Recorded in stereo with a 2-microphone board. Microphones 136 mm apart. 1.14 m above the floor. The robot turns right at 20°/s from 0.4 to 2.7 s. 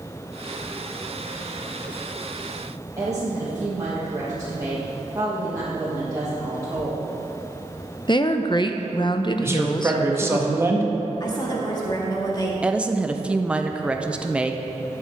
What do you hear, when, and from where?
3.0 s a woman speaking: 25° right (ahead or behind), 1.4 m
8.1 s a woman speaking: 35° left (ahead or behind), 0.6 m
9.4 s a man speaking: 20° right (ahead or behind), 1.2 m
11.2 s a woman speaking: 30° left (ahead or behind), 1.8 m
12.6 s a woman speaking: 10° right (ahead or behind), 0.6 m